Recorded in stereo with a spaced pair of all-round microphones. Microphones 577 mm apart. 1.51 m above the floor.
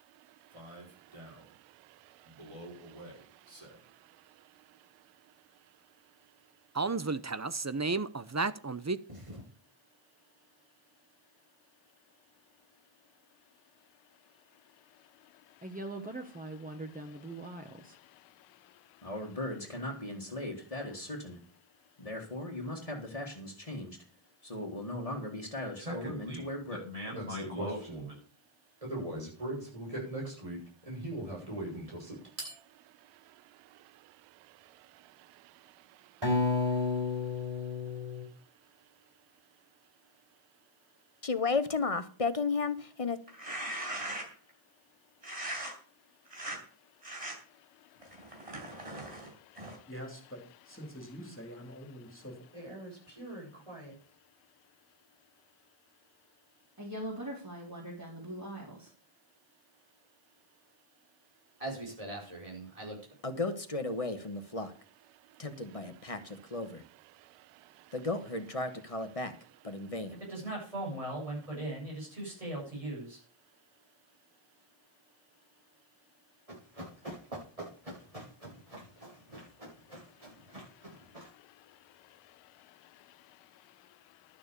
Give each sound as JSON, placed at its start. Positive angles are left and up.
{"t": 0.5, "sound": "a man speaking", "side_deg": -70, "distance_m": 6.0}
{"t": 6.8, "sound": "a man speaking", "side_deg": -30, "distance_m": 0.7}
{"t": 9.1, "sound": "a thud", "side_deg": -65, "distance_m": 3.0}
{"t": 15.6, "sound": "a woman speaking", "side_deg": -15, "distance_m": 1.3}
{"t": 19.0, "sound": "a man speaking", "side_deg": 80, "distance_m": 1.7}
{"t": 25.8, "sound": "a man speaking", "side_deg": -85, "distance_m": 8.5}
{"t": 27.1, "sound": "a man speaking", "side_deg": -80, "distance_m": 7.0}
{"t": 32.4, "sound": "a bell", "side_deg": -80, "distance_m": 9.5}
{"t": 36.2, "sound": "a guitar", "side_deg": -50, "distance_m": 5.0}
{"t": 41.2, "sound": "a woman speaking", "side_deg": 70, "distance_m": 1.0}
{"t": 43.3, "sound": "tearing paper", "side_deg": -65, "distance_m": 3.5}
{"t": 49.9, "sound": "a man speaking", "side_deg": 20, "distance_m": 3.5}
{"t": 52.5, "sound": "a woman speaking", "side_deg": -70, "distance_m": 8.0}
{"t": 56.8, "sound": "a woman speaking", "side_deg": -35, "distance_m": 4.0}
{"t": 61.6, "sound": "a man speaking", "side_deg": -85, "distance_m": 5.0}
{"t": 63.2, "sound": "a man speaking", "side_deg": 70, "distance_m": 1.4}
{"t": 70.1, "sound": "a man speaking", "side_deg": -90, "distance_m": 8.0}
{"t": 76.5, "sound": "running footsteps", "side_deg": -75, "distance_m": 7.5}